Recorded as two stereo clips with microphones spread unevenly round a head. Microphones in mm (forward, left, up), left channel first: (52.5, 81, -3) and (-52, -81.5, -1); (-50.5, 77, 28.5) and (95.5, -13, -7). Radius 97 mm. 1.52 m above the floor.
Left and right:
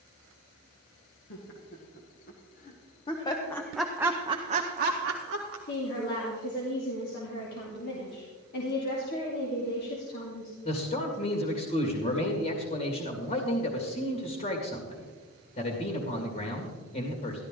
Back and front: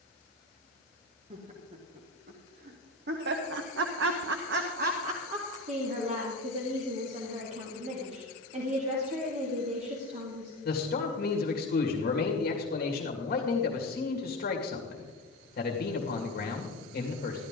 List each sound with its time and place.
1.3 s laughter: 20° left, 1.8 m; by 5.6 s 95° right, 1.2 m
5.7 s a woman speaking: 20° left, 2.5 m
10.7 s a man speaking: 110° left, 2 m